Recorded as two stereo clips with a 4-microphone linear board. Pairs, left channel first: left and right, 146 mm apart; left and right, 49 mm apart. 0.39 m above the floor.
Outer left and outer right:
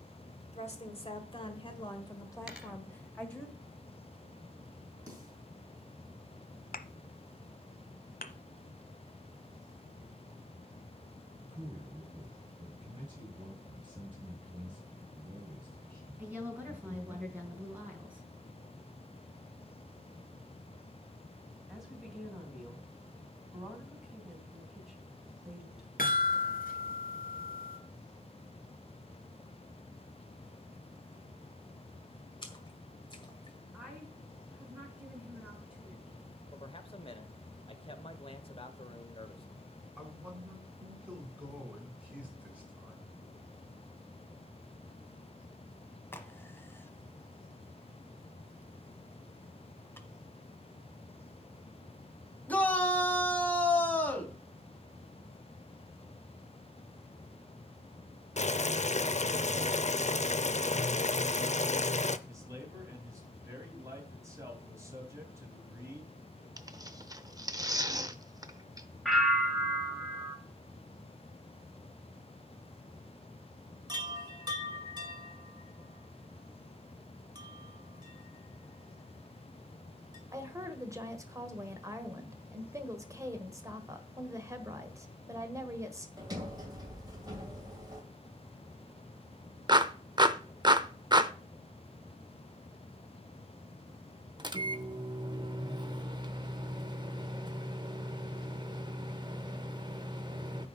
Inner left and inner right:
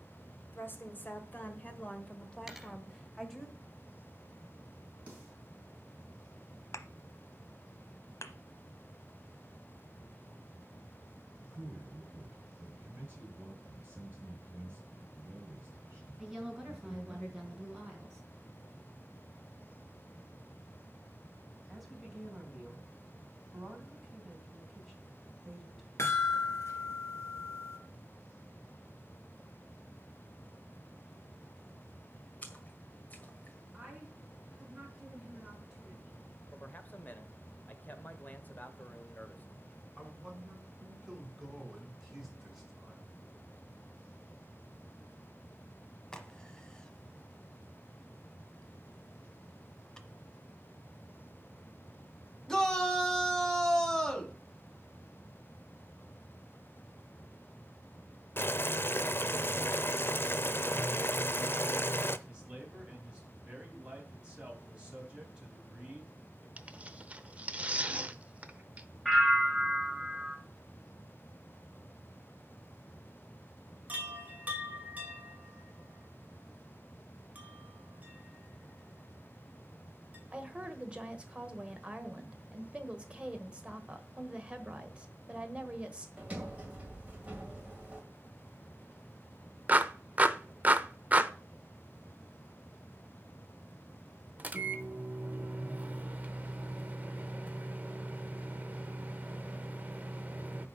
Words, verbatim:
Leslie sat down headlong from the platform. I drew... A yellow butterfly wandered down the blue aisles. As we began our meal, Veronica came in from the kitchen and laid her to me. I have not given him an opportunity. For perhaps a minute, I kept my glance about the room nervously. I wonder who he'll go in peace this time. Subject to the read. I had heard of the Giant's Causeway in Ireland and Fingal's Cave in Staffa, one of the Hebrides, but I'd never yet seen.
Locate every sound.
0.5 s a woman speaking: 45° left (ahead or behind), 2 m; by 3.5 s 5° left (ahead or behind), 2.0 m
2.5 s a dropped coin: 5° right (ahead or behind), 1.9 m
5.1 s a snare drum: 25° right (ahead or behind), 4 m
6.7 s a thud: 85° left, 0.7 m
8.2 s a thud: 80° left, 0.9 m
11.4 s a man speaking: 30° right (ahead or behind), 5.5 m
16.2 s a woman speaking: 10° right (ahead or behind), 3.5 m
21.7 s a woman speaking: 5° right (ahead or behind), 3.5 m
26.0 s a chime: 75° left (ahead or behind), 2.5 m
32.4 s a splash: 35° left (ahead or behind), 1.7 m
33.7 s a woman speaking: 5° right (ahead or behind), 4.5 m
36.5 s a man speaking: 40° left (ahead or behind), 1.0 m
40.0 s a man speaking: 10° right (ahead or behind), 4.5 m
46.1 s a crack: 15° left (ahead or behind), 1.0 m
52.5 s a shout: 10° left (ahead or behind), 2 m
58.4 s boiling: 50° left (ahead or behind), 0.6 m
62.3 s a man speaking: 20° right (ahead or behind), 3 m
66.6 s tearing paper: 25° right (ahead or behind), 0.7 m
69.0 s a bell: centre (ahead or behind), 2.0 m
73.9 s a chime: 30° right (ahead or behind), 1.8 m
80.3 s a woman speaking: 20° right (ahead or behind), 1.4 m
86.2 s a sliding door: 25° right (ahead or behind), 2 m
89.7 s a clap: 30° right (ahead or behind), 0.6 m
94.4 s a microwave: 30° right (ahead or behind), 0.7 m